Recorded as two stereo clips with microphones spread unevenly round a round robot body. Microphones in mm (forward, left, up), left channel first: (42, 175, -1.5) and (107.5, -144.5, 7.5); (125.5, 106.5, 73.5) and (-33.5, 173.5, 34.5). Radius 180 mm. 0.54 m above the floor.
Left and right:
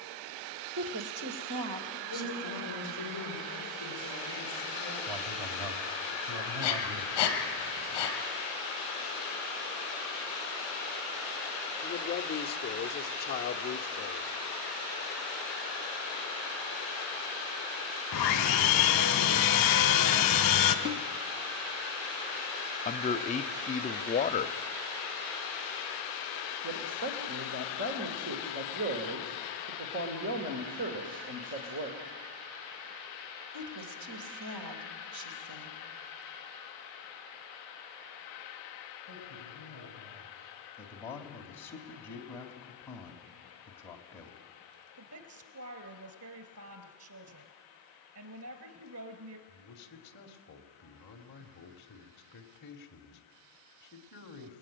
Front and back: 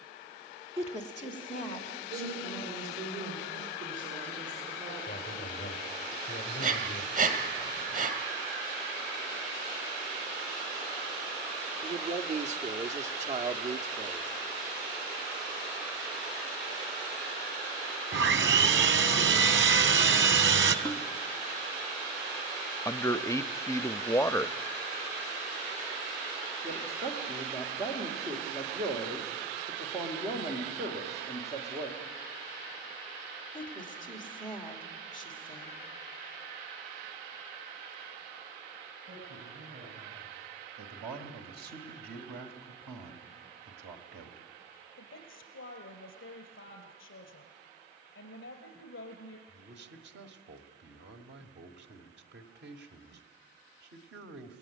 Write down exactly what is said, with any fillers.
It was too sad, she said. You had read these stories as a child reads stories. Under eight feet of water. It was said to me that gardening suits like yours could perform yeoman service in such work. It was too sad, she said. At the bottom of the Super Geographical Pond, he dropped out. The big squire was very fond of children, and whenever he rode near, I was successful beyond my hopes and expectations, securing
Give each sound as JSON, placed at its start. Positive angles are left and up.
{"t": 0.8, "sound": "a woman speaking", "azimuth_deg": -130, "distance_m": 1.5}
{"t": 2.1, "sound": "a woman speaking", "azimuth_deg": 160, "distance_m": 9.0}
{"t": 5.1, "sound": "a man speaking", "azimuth_deg": -80, "distance_m": 2.5}
{"t": 6.6, "sound": "breathing", "azimuth_deg": 120, "distance_m": 3.0}
{"t": 11.8, "sound": "a man speaking", "azimuth_deg": 160, "distance_m": 1.2}
{"t": 18.1, "sound": "sawing", "azimuth_deg": 145, "distance_m": 1.8}
{"t": 20.9, "sound": "a snare drum", "azimuth_deg": -145, "distance_m": 0.7}
{"t": 22.9, "sound": "a man speaking", "azimuth_deg": 65, "distance_m": 0.8}
{"t": 26.6, "sound": "a man speaking", "azimuth_deg": -135, "distance_m": 2.0}
{"t": 33.5, "sound": "a woman speaking", "azimuth_deg": -115, "distance_m": 2.5}
{"t": 39.1, "sound": "a man speaking", "azimuth_deg": 145, "distance_m": 8.5}
{"t": 40.8, "sound": "a man speaking", "azimuth_deg": -175, "distance_m": 3.0}
{"t": 45.0, "sound": "a woman speaking", "azimuth_deg": -40, "distance_m": 3.0}
{"t": 49.5, "sound": "a man speaking", "azimuth_deg": 165, "distance_m": 2.5}